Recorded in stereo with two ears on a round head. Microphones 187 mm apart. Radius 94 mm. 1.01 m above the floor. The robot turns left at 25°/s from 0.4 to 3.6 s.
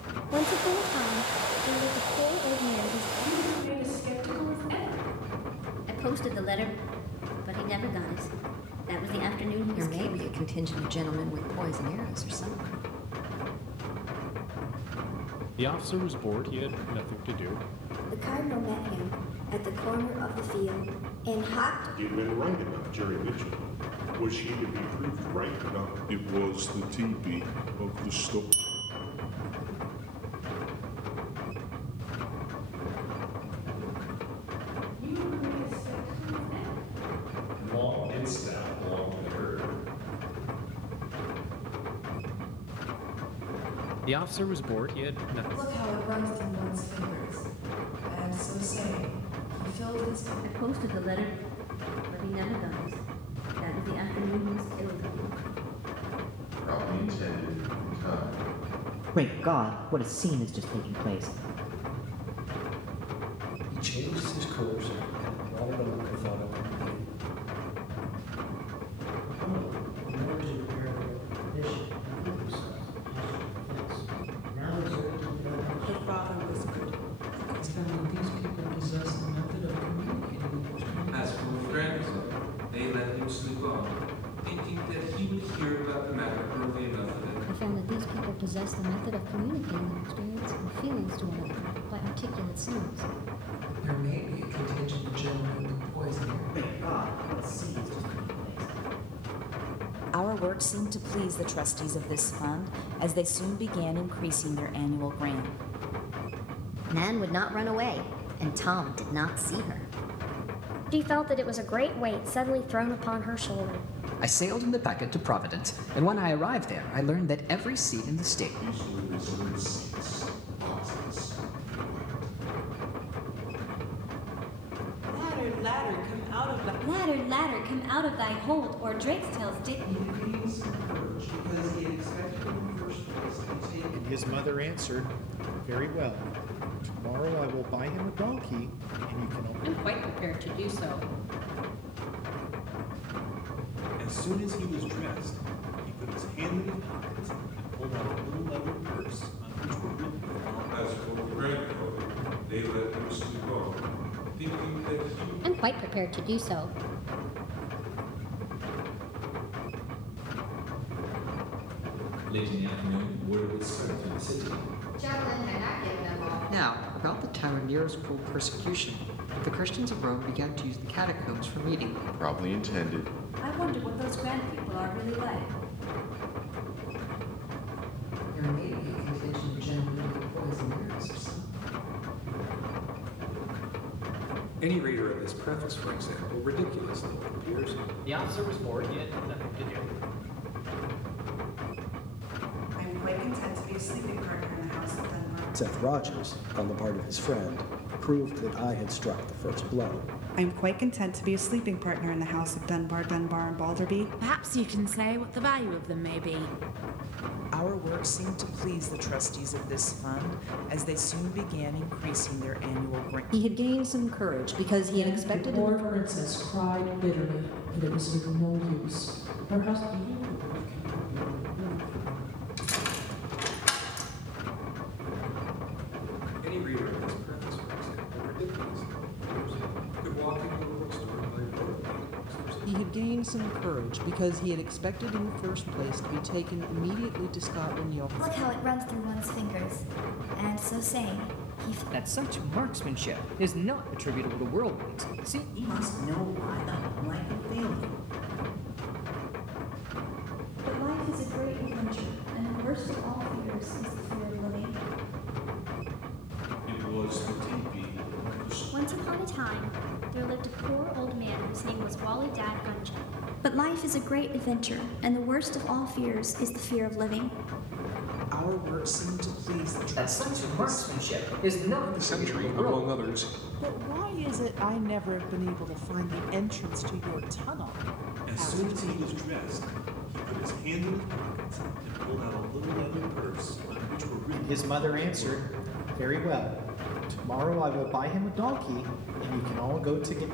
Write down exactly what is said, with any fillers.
Once upon a time, there was a poor old man whose brain was skeptical of everything. I posted the letter, but he never got it. That was the afternoon he was killed. There may be a contingent of gentlemen with poison arrows or something. The officer was bored. He had nothing to do. The cardinal met him at the corner of the field and hopped. He'd been right about Jerry Mitchell. Was she to be proved right about? It was the teepee of the store. Long and staff belong to the herd. The officer was bored. He had nothing. Look how it runs through one's fingers. And so saying, he filled his. I posted the letter, but he never got it. That was the afternoon he was killed. Probably intended in time. Great God, what a scene has just taken place. He changed his course and brought it on the thought of him. Nor is it apparent that this now is the father was good. It's found that these people possess the method of communicating with each other. As for friends, they let him sleep on, thinking that he would hear about the matter early enough for them. I found that these people possess the method of communicating experience and feelings to one another by articulate sounds. There may be a contingent of gentlemen with poison here. Thank God, what a scene has just taken place. Our work seemed to please the trustees of this fund, as they soon began increasing their annual grant. Nan would not run away, and Tom did not see her. She felt that it was a great weight suddenly thrown upon her shoulder. I sailed in the packet to Providence, and when I arrived there, I learned that every seat in the state... These were reserved seats. Ladder, ladder, come out of thy... Ladder, ladder, come out of thy hold, or Drakestail's did... He gained some courage, because he had expected in the first place to take... And his mother answered, very well. Tomorrow I will buy him a donkey, and you can open... I'm quite prepared to do so. As soon as he was dressed, he put his hand in his pockets and pulled out a little leather purse on which were written... As for the grandfather, they let him sleep on, thinking that he... I'm quite prepared to do so. Late in the afternoon, word was spread through the city. Javelin had not given them all. Now, about the time of Nero's cruel persecution, the Christians of Rome began to use the catacombs for meeting. Probably intended. I wonder what those grand people are really like. There may be a contingent of gentlemen with poison arrows or something. Any reader of this preface, for example, ridiculous though it appears. The officer was bored, he had nothing to do. I'm quite content to be a sleeping partner in the house of Denmark. Seth Rogers, on the part of his friend, proved that I had struck the first blow. I am quite content to be a sleeping partner in the house of Dunbar, Dunbar, and Balderby. Perhaps you can say what the value of them may be. Our work seemed to please the trustees of this fund, as they soon began increasing their annual grant. He had gained some courage because he had expected... The poor princess cried bitterly, but it was of no use. Her husband... Any reader of this preface, for example, ridiculous. Could walk into a bookstore and buy a book. He had gained some courage because he had expected in the first place to be taken immediately to Scotland Yard. Look how it runs through one's fingers. And so saying, he... That such marksmanship is not attributable to whirlwinds. See, he must know why the life had failed him. But life is a great adventure, and the worst of all fears is the fear of living. It was the teepee. Once upon a time, there lived a poor old man whose name was Wally Dad Gungeon. But life is a great adventure, and the worst of all fears is the fear of living. Our work seemed to please the... That such marksmanship is not the century, among others. But why is it I never have been able to find the entrance to your tunnel? As soon as he was dressed, he put his hand in his pockets and pulled out a little leather purse on which were written... His mother answered, very well. Tomorrow I will buy him a donkey, and you can all go together.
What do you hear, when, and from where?
0.3 s a woman speaking: 170° left, 0.6 m; by 3.1 s 105° left, 0.6 m
3.2 s a woman speaking: 70° right (ahead or behind), 6.5 m; by 5.0 s 80° right, 6.5 m
5.9 s a woman speaking: 35° left (ahead or behind), 1.6 m
9.8 s a woman speaking: centre (ahead or behind), 1.3 m
15.6 s a man speaking: 25° left (ahead or behind), 0.5 m
18.1 s a woman speaking: 20° left (ahead or behind), 2.5 m
22.0 s a man speaking: 30° right (ahead or behind), 2.5 m
26.1 s a man speaking: 40° right (ahead or behind), 1.1 m
28.5 s a bell: 35° right (ahead or behind), 1.0 m
35.0 s a woman speaking: 60° right (ahead or behind), 4.5 m
37.6 s a man speaking: 65° left (ahead or behind), 9 m
44.1 s a man speaking: 50° left (ahead or behind), 0.6 m
45.5 s a woman speaking: 25° left (ahead or behind), 8.5 m
50.4 s a woman speaking: 45° right (ahead or behind), 1.3 m
56.5 s a man speaking: 70° left (ahead or behind), 5 m
59.1 s a man speaking: 20° right (ahead or behind), 0.8 m
63.7 s a man speaking: 50° left (ahead or behind), 4 m
69.2 s a man speaking: 65° right (ahead or behind), 5 m
75.9 s a woman speaking: 80° right, 2.5 m
77.6 s a woman speaking: 55° left (ahead or behind), 6 m
81.1 s a man speaking: 80° right, 9.5 m
87.5 s a woman speaking: 25° right (ahead or behind), 1.2 m
93.8 s a woman speaking: 75° right (ahead or behind), 6.5 m
96.5 s a man speaking: 35° left (ahead or behind), 9.5 m
100.1 s a woman speaking: 20° left (ahead or behind), 0.6 m
106.9 s a woman speaking: 10° right (ahead or behind), 0.8 m
110.9 s a woman speaking: 5° left (ahead or behind), 0.7 m
114.2 s a man speaking: 15° left (ahead or behind), 0.8 m
118.6 s a man speaking: 75° right (ahead or behind), 10 m
125.1 s a woman speaking: 25° right (ahead or behind), 3 m
126.8 s a woman speaking: 20° right (ahead or behind), 1.8 m
129.8 s a woman speaking: 60° right (ahead or behind), 8 m
133.9 s a man speaking: 40° right (ahead or behind), 0.8 m
139.6 s a woman speaking: 30° left (ahead or behind), 2 m
144.0 s a man speaking: 5° left (ahead or behind), 2 m
150.7 s a man speaking: 85° right, 10 m
155.4 s a woman speaking: 20° right (ahead or behind), 0.7 m
162.3 s a man speaking: 80° right, 3 m
165.0 s a woman speaking: 70° left (ahead or behind), 3.5 m
166.5 s a man speaking: 75° right (ahead or behind), 1.4 m
172.0 s a man speaking: 5° left (ahead or behind), 1.3 m
173.4 s a woman speaking: 15° left (ahead or behind), 3 m
178.3 s a woman speaking: 65° left (ahead or behind), 4 m
184.6 s a man speaking: 85° left, 2 m
188.1 s a man speaking: 5° right (ahead or behind), 4 m
192.8 s a woman speaking: 85° right, 5 m
195.6 s a man speaking: 15° left (ahead or behind), 1.1 m
200.4 s a woman speaking: 35° right (ahead or behind), 0.7 m
204.2 s a woman speaking: 55° right (ahead or behind), 0.6 m
207.5 s a woman speaking: 45° left (ahead or behind), 0.8 m
213.3 s a woman speaking: 20° right (ahead or behind), 1.0 m
214.9 s a woman speaking: 25° left (ahead or behind), 9.5 m
219.9 s a woman speaking: 55° right (ahead or behind), 8.5 m
222.6 s keys jangling: 10° left (ahead or behind), 1.6 m
226.4 s a man speaking: 70° left (ahead or behind), 3.5 m
232.7 s a woman speaking: 20° right (ahead or behind), 0.6 m
238.2 s a woman speaking: 55° left (ahead or behind), 1.8 m
241.9 s a man speaking: 40° right (ahead or behind), 0.6 m
245.5 s a man speaking: 15° left (ahead or behind), 4.5 m
250.7 s a woman speaking: 45° right (ahead or behind), 2 m
256.7 s a man speaking: 60° left (ahead or behind), 8.5 m
258.7 s a woman speaking: 70° right (ahead or behind), 1.5 m
263.4 s a woman speaking: 45° left (ahead or behind), 1.2 m
268.3 s a woman speaking: 65° right (ahead or behind), 2.5 m
270.0 s a man speaking: 15° right (ahead or behind), 3.5 m
271.8 s a man speaking: 10° right (ahead or behind), 1.5 m
273.6 s a woman speaking: 30° right (ahead or behind), 0.6 m
278.3 s a man speaking: 75° right (ahead or behind), 2.5 m
284.3 s a man speaking: 20° right (ahead or behind), 1.7 m